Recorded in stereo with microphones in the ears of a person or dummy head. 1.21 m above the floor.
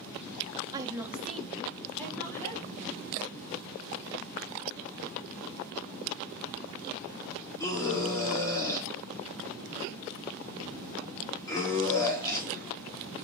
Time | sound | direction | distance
0.7 | a woman speaking | 20° right (ahead or behind) | 0.8 m
7.6 | a scream | 15° left (ahead or behind) | 1.9 m